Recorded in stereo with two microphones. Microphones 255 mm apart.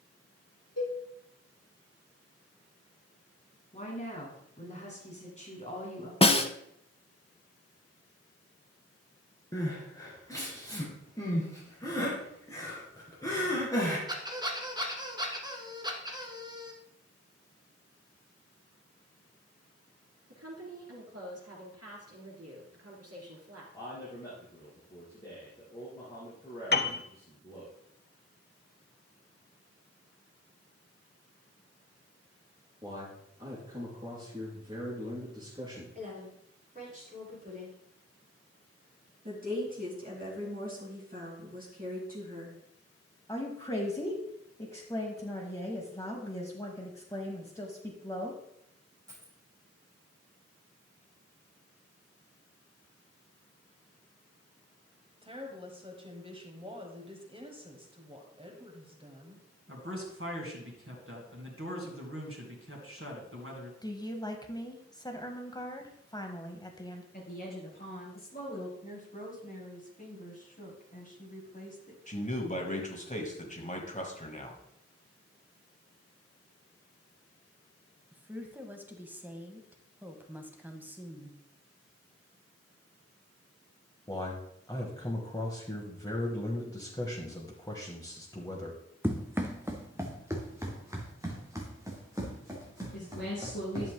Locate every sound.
0.8 s a cowbell: 80° left, 3 m
3.7 s a woman speaking: 25° left (ahead or behind), 1.8 m
6.2 s a snare drum: 25° left (ahead or behind), 0.6 m
9.5 s crying: 15° left (ahead or behind), 3 m
14.1 s a squeak: 15° right (ahead or behind), 1.4 m
20.3 s a woman speaking: 70° right (ahead or behind), 3 m
23.7 s a man speaking: 15° left (ahead or behind), 4 m
26.7 s a piano: 40° left (ahead or behind), 0.7 m
32.8 s a man speaking: 15° right (ahead or behind), 5 m
36.0 s a woman speaking: 30° right (ahead or behind), 5.5 m
39.2 s a woman speaking: 35° right (ahead or behind), 3 m
43.3 s a woman speaking: 10° left (ahead or behind), 1.3 m
49.1 s a dropped coin: 15° right (ahead or behind), 5.5 m
55.2 s a woman speaking: 20° right (ahead or behind), 1.5 m
59.7 s a man speaking: 55° right (ahead or behind), 2.5 m
63.8 s a woman speaking: 15° left (ahead or behind), 1.1 m
67.1 s a woman speaking: 35° left (ahead or behind), 4 m
68.8 s a woman speaking: 30° left (ahead or behind), 2 m
72.1 s a man speaking: 30° left (ahead or behind), 1.5 m
78.1 s a woman speaking: 5° right (ahead or behind), 1.1 m
84.1 s a man speaking: 15° left (ahead or behind), 1.3 m
89.0 s running footsteps: 10° right (ahead or behind), 1.0 m
92.9 s a woman speaking: 45° left (ahead or behind), 4.5 m